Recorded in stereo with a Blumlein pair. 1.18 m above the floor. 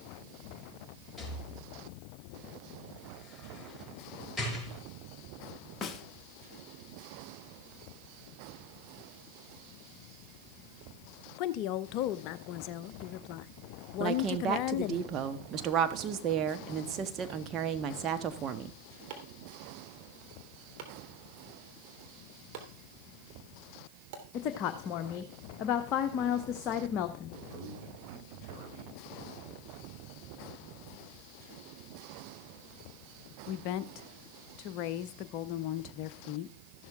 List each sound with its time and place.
1.2 s a rattle: straight ahead, 5.5 m
5.8 s a snare drum: 20° left, 1.5 m
11.4 s a woman speaking: 40° left, 0.8 m
14.0 s a woman speaking: 30° right, 1.5 m
19.1 s chopping: 45° right, 3 m
24.3 s a woman speaking: 35° left, 1.2 m
27.3 s a man speaking: 55° right, 9 m
33.5 s a woman speaking: 40° left, 1.0 m